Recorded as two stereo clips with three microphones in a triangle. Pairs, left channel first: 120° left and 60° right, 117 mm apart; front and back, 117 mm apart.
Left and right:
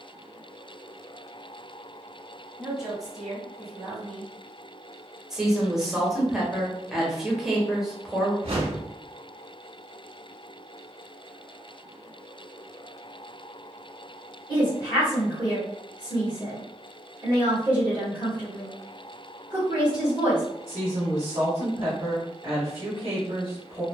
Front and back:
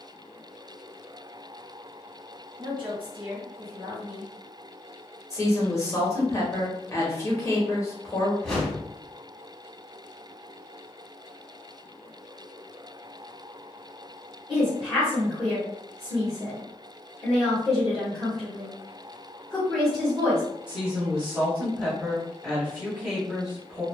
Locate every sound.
2.6 s a woman speaking: 150° right, 1.6 m
5.3 s a woman speaking: 25° left, 0.9 m
8.4 s a whoosh: 85° right, 1.2 m
14.5 s a woman speaking: 85° right, 1.2 m
20.7 s a woman speaking: 105° right, 1.1 m